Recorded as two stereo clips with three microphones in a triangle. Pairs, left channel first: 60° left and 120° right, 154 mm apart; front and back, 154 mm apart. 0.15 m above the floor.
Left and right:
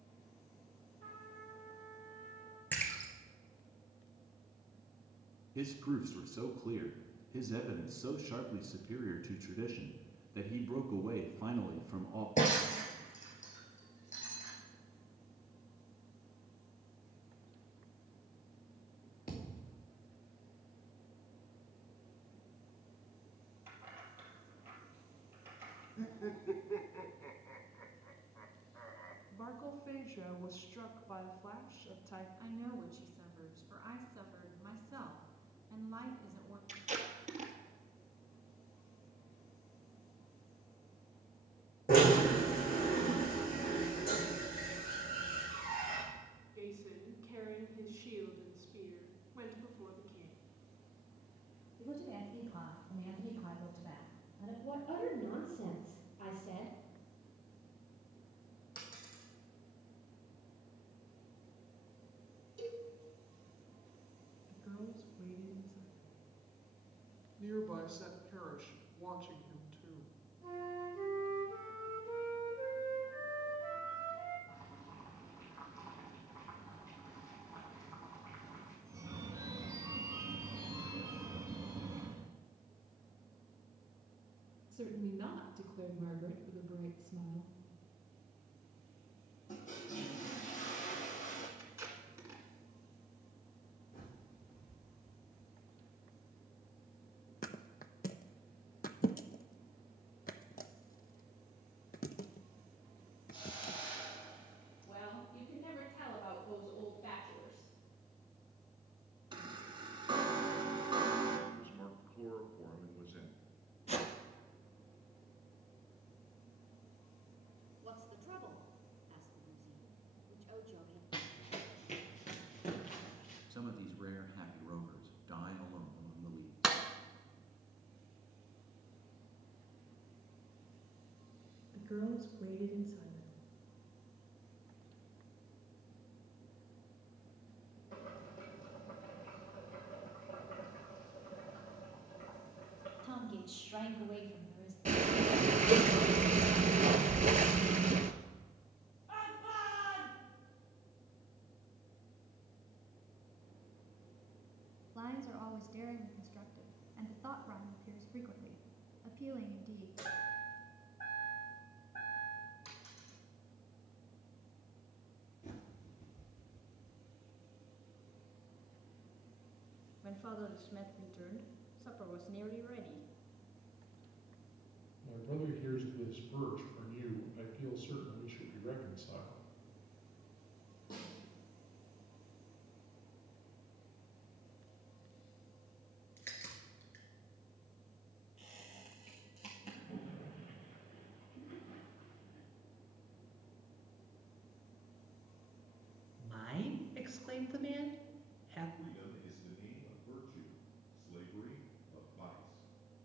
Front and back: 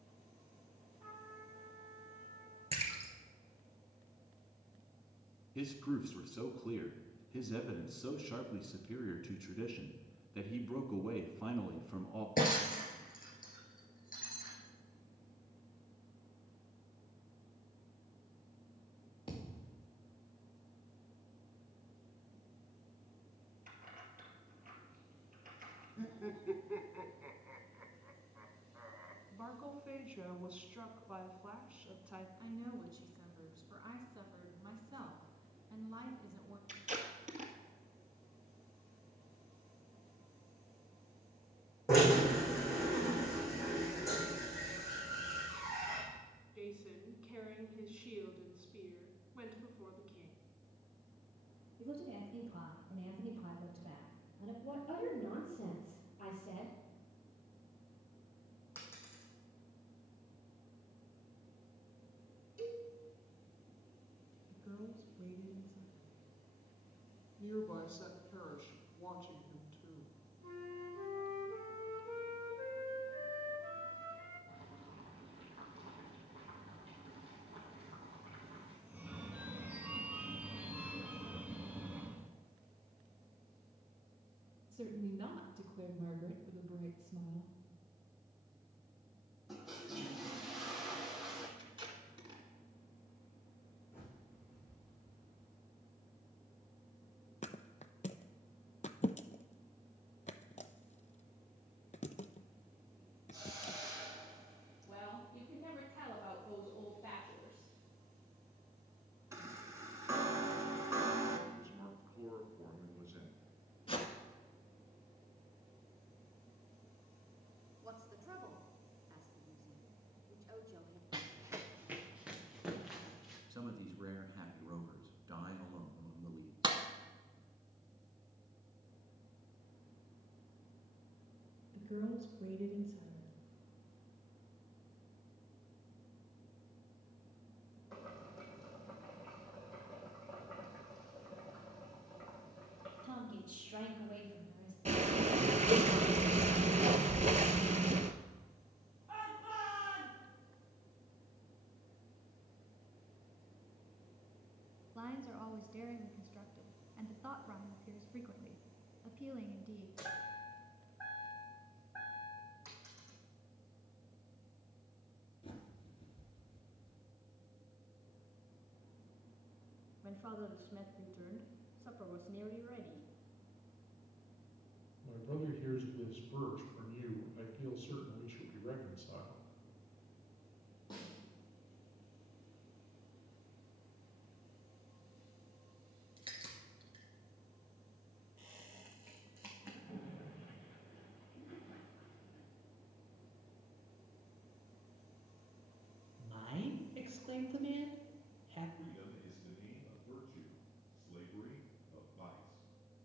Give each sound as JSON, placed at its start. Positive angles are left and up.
{"t": 1.0, "sound": "a trumpet", "azimuth_deg": 95, "distance_m": 4.5}
{"t": 2.7, "sound": "a splash", "azimuth_deg": 140, "distance_m": 1.9}
{"t": 5.5, "sound": "a man speaking", "azimuth_deg": -95, "distance_m": 1.1}
{"t": 12.4, "sound": "breaking glass", "azimuth_deg": 25, "distance_m": 3.0}
{"t": 19.3, "sound": "a thud", "azimuth_deg": 55, "distance_m": 3.0}
{"t": 23.7, "sound": "keys jangling", "azimuth_deg": 165, "distance_m": 2.5}
{"t": 26.0, "sound": "laughter", "azimuth_deg": 115, "distance_m": 1.2}
{"t": 29.3, "sound": "a woman speaking", "azimuth_deg": 105, "distance_m": 1.4}
{"t": 32.4, "sound": "a woman speaking", "azimuth_deg": -160, "distance_m": 1.5}
{"t": 36.7, "sound": "tape being pulled", "azimuth_deg": -150, "distance_m": 1.7}
{"t": 41.9, "sound": "a drill", "azimuth_deg": 70, "distance_m": 5.5}
{"t": 46.5, "sound": "a woman speaking", "azimuth_deg": -115, "distance_m": 1.7}
{"t": 51.8, "sound": "a woman speaking", "azimuth_deg": 130, "distance_m": 3.0}
{"t": 54.6, "sound": "a woman speaking", "azimuth_deg": 30, "distance_m": 4.5}
{"t": 58.8, "sound": "a dropped coin", "azimuth_deg": 75, "distance_m": 2.5}
{"t": 62.6, "sound": "a cowbell", "azimuth_deg": 180, "distance_m": 2.5}
{"t": 64.5, "sound": "a woman speaking", "azimuth_deg": 140, "distance_m": 1.5}
{"t": 67.4, "sound": "a woman speaking", "azimuth_deg": -30, "distance_m": 1.5}
{"t": 70.4, "sound": "a flute", "azimuth_deg": 120, "distance_m": 3.5}
{"t": 74.5, "sound": "boiling", "azimuth_deg": 130, "distance_m": 3.0}
{"t": 78.8, "sound": "a phone ringing", "azimuth_deg": -115, "distance_m": 0.8}
{"t": 84.7, "sound": "a woman speaking", "azimuth_deg": -155, "distance_m": 1.7}
{"t": 89.5, "sound": "a toilet flushing", "azimuth_deg": 90, "distance_m": 2.0}
{"t": 91.6, "sound": "tape being pulled", "azimuth_deg": -175, "distance_m": 1.8}
{"t": 93.9, "sound": "a bird", "azimuth_deg": 75, "distance_m": 4.5}
{"t": 97.4, "sound": "a thud", "azimuth_deg": 40, "distance_m": 0.5}
{"t": 103.3, "sound": "a hiss", "azimuth_deg": 115, "distance_m": 3.5}
{"t": 104.9, "sound": "a woman speaking", "azimuth_deg": 70, "distance_m": 4.0}
{"t": 109.3, "sound": "a chime", "azimuth_deg": -130, "distance_m": 1.5}
{"t": 111.5, "sound": "a man speaking", "azimuth_deg": 130, "distance_m": 1.7}
{"t": 113.9, "sound": "a whoosh", "azimuth_deg": 40, "distance_m": 1.2}
{"t": 117.8, "sound": "a woman speaking", "azimuth_deg": -125, "distance_m": 1.5}
{"t": 121.1, "sound": "running footsteps", "azimuth_deg": 120, "distance_m": 1.0}
{"t": 123.5, "sound": "a man speaking", "azimuth_deg": -145, "distance_m": 1.2}
{"t": 126.6, "sound": "a clap", "azimuth_deg": 155, "distance_m": 1.1}
{"t": 131.7, "sound": "a woman speaking", "azimuth_deg": 180, "distance_m": 2.0}
{"t": 137.9, "sound": "boiling", "azimuth_deg": 85, "distance_m": 3.0}
{"t": 143.0, "sound": "a woman speaking", "azimuth_deg": 150, "distance_m": 3.5}
{"t": 144.8, "sound": "breathing", "azimuth_deg": -145, "distance_m": 0.6}
{"t": 149.1, "sound": "a shout", "azimuth_deg": 100, "distance_m": 4.0}
{"t": 154.9, "sound": "a woman speaking", "azimuth_deg": -125, "distance_m": 1.0}
{"t": 160.0, "sound": "a chime", "azimuth_deg": 85, "distance_m": 3.5}
{"t": 162.7, "sound": "a dropped coin", "azimuth_deg": 105, "distance_m": 4.0}
{"t": 165.4, "sound": "a bird", "azimuth_deg": 45, "distance_m": 1.8}
{"t": 170.0, "sound": "a woman speaking", "azimuth_deg": 140, "distance_m": 1.2}
{"t": 175.0, "sound": "a man speaking", "azimuth_deg": 40, "distance_m": 3.5}
{"t": 180.9, "sound": "a snare drum", "azimuth_deg": 60, "distance_m": 5.0}
{"t": 186.2, "sound": "a crack", "azimuth_deg": 130, "distance_m": 2.5}
{"t": 188.4, "sound": "a squeak", "azimuth_deg": 105, "distance_m": 2.5}
{"t": 189.7, "sound": "a splash", "azimuth_deg": 45, "distance_m": 5.5}
{"t": 196.2, "sound": "a woman speaking", "azimuth_deg": 155, "distance_m": 1.9}
{"t": 198.8, "sound": "a man speaking", "azimuth_deg": 30, "distance_m": 4.5}